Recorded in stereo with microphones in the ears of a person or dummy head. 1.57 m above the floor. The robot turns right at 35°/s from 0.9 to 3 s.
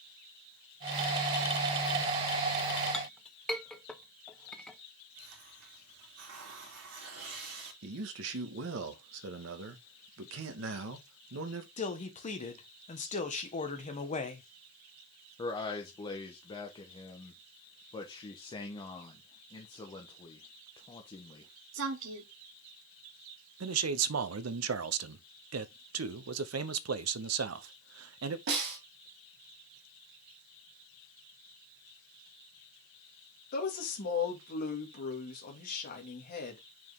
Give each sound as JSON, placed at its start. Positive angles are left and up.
{"t": 2.9, "sound": "a clink", "side_deg": 0, "distance_m": 0.8}
{"t": 5.2, "sound": "a hiss", "side_deg": -75, "distance_m": 2.5}
{"t": 7.8, "sound": "a man speaking", "side_deg": -75, "distance_m": 1.4}
{"t": 11.8, "sound": "a man speaking", "side_deg": 40, "distance_m": 1.5}
{"t": 15.4, "sound": "a man speaking", "side_deg": 25, "distance_m": 0.9}
{"t": 21.7, "sound": "a woman speaking", "side_deg": -75, "distance_m": 1.4}
{"t": 23.6, "sound": "a man speaking", "side_deg": -80, "distance_m": 0.8}
{"t": 28.5, "sound": "a snare drum", "side_deg": -60, "distance_m": 3.0}
{"t": 33.5, "sound": "a woman speaking", "side_deg": 50, "distance_m": 2.0}